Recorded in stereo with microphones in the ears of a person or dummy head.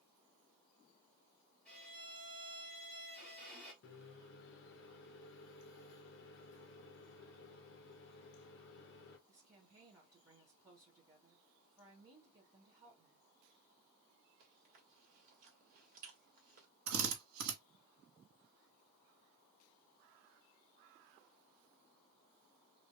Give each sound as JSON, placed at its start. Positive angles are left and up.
{"t": 1.6, "sound": "a violin", "side_deg": 5, "distance_m": 2.0}
{"t": 3.8, "sound": "a microwave", "side_deg": 65, "distance_m": 1.5}
{"t": 9.3, "sound": "a woman speaking", "side_deg": -10, "distance_m": 2.0}
{"t": 14.4, "sound": "chewing", "side_deg": -45, "distance_m": 1.5}
{"t": 16.9, "sound": "a drill", "side_deg": -85, "distance_m": 1.6}